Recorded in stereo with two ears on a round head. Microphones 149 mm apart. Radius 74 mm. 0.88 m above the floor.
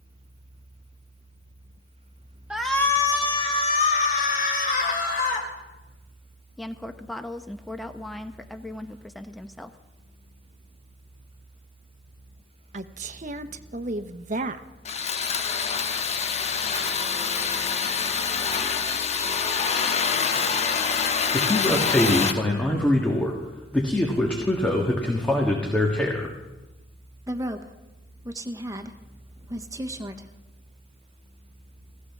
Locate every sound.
2.5 s a shout: 5° right (ahead or behind), 1.0 m; by 5.5 s 60° left (ahead or behind), 3.5 m
6.6 s a woman speaking: centre (ahead or behind), 0.6 m
12.7 s a woman speaking: 45° right (ahead or behind), 0.7 m
14.8 s sawing: 40° left (ahead or behind), 0.8 m
21.3 s a man speaking: 10° left (ahead or behind), 1.5 m
27.3 s a woman speaking: 20° right (ahead or behind), 0.9 m